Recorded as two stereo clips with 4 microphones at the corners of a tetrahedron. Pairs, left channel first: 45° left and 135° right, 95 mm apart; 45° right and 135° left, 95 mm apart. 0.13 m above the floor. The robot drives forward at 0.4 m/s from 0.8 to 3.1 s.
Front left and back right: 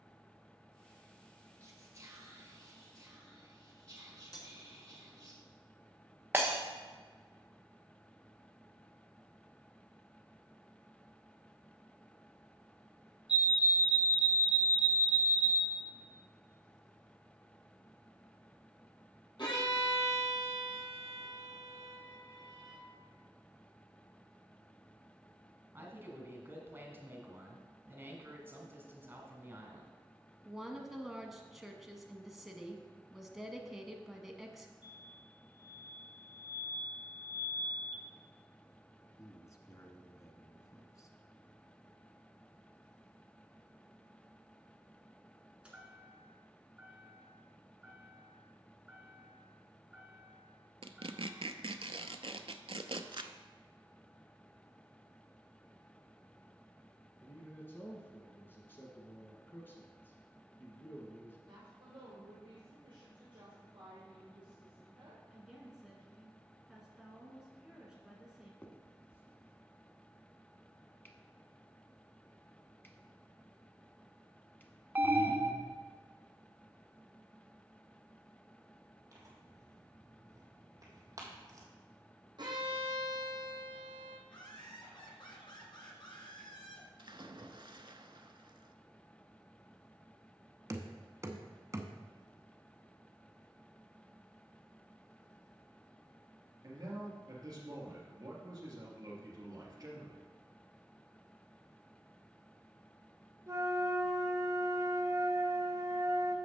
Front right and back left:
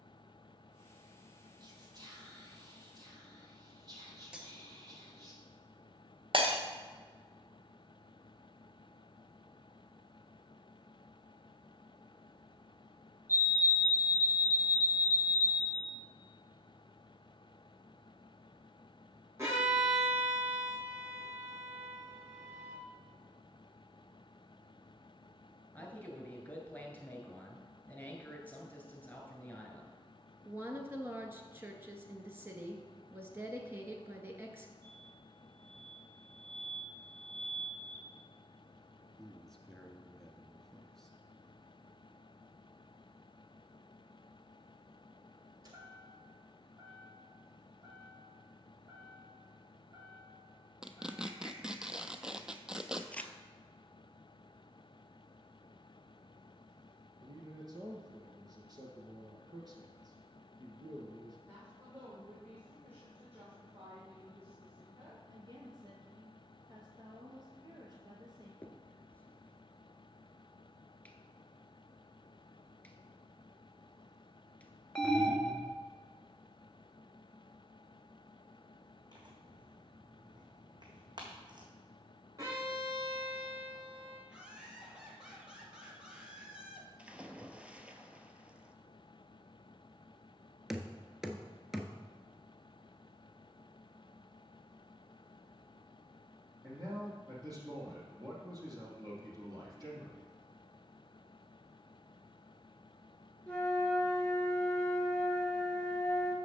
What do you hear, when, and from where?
1.6 s whispering: 170° left, 2.5 m
4.3 s cutlery clinking: 60° left, 1.3 m
6.3 s breaking glass: 155° left, 1.9 m
13.3 s a fire alarm: 160° left, 2.5 m
19.4 s a violin: 75° left, 4 m
25.7 s a man speaking: 100° right, 1.5 m
30.4 s a woman speaking: 140° left, 1.2 m
34.8 s an explosion: 30° left, 3.5 m
39.2 s a man speaking: 35° left, 1.2 m
45.6 s a chime: 150° left, 1.9 m
50.8 s tearing paper: 145° right, 0.6 m
53.1 s crumpling: 120° right, 0.5 m
57.2 s a man speaking: 105° left, 2 m
61.5 s a woman speaking: 160° right, 3.5 m
65.3 s a woman speaking: 145° left, 2.0 m
68.6 s a finger snap: 5° left, 0.9 m
75.0 s an alarm: 110° right, 0.8 m
79.1 s tearing paper: 170° left, 1.9 m
82.4 s a violin: 175° right, 1.9 m
84.3 s laughter: 55° left, 2.5 m
87.0 s a splash: 150° right, 0.6 m
90.7 s knocking: 145° right, 0.8 m
96.6 s a man speaking: 175° left, 3 m
103.5 s a flute: 115° right, 1.1 m